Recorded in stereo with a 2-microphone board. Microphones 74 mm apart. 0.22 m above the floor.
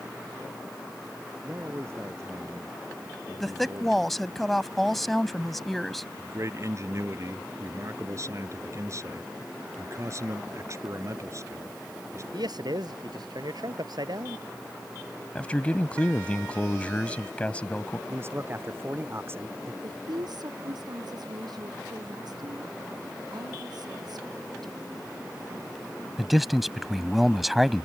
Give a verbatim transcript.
The thick walls had cut off all sound from his ears. Great ingenuity, remarkable scientific insight, and consummate experimental skill. Yes, it is. You just turn your trunk upside down. After getting clear of the enclosures of Casa del Corvo, please look after forty oxen. If these circumstances raise your curiosity, I will say so. The distance between Wilma's hiding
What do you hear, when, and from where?
1.4 s a man speaking: 30° right (ahead or behind); by 4.4 s 65° right (ahead or behind)
3.4 s a woman speaking: centre (ahead or behind)
6.2 s a man speaking: 45° right (ahead or behind)
12.3 s a man speaking: 70° right (ahead or behind)
15.3 s a man speaking: 20° left (ahead or behind)
18.1 s a man speaking: 35° right (ahead or behind)
19.8 s a woman speaking: 70° right (ahead or behind)
26.2 s a man speaking: centre (ahead or behind)